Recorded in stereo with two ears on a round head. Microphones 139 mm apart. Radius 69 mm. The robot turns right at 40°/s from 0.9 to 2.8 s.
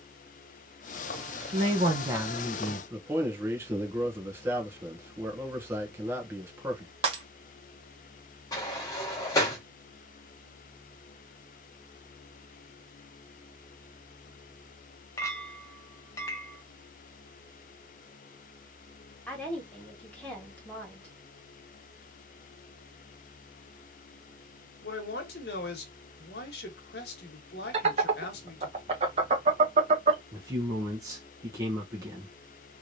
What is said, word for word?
Lay one down immediately. The point is reached in the growth of establishments where oversight cannot be as perfect. Add anything if you can to mind. What I want to know is, why should Cresty the Fly Catcher ask me to... In a few moments, he came up again.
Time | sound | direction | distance
1.5 | a woman speaking | 45° right | 1.1 m
2.9 | a man speaking | 15° right (ahead or behind) | 1.5 m
7.0 | breaking glass | 40° right (ahead or behind) | 1.6 m
8.5 | a sliding door | 20° left (ahead or behind) | 1.7 m
15.2 | a clink | 20° left (ahead or behind) | 0.8 m
19.3 | a woman speaking | 10° left (ahead or behind) | 2.5 m
24.8 | a man speaking | 75° left (ahead or behind) | 1.5 m
27.7 | laughter | 40° right (ahead or behind) | 1.2 m
30.3 | a man speaking | 20° right (ahead or behind) | 1.5 m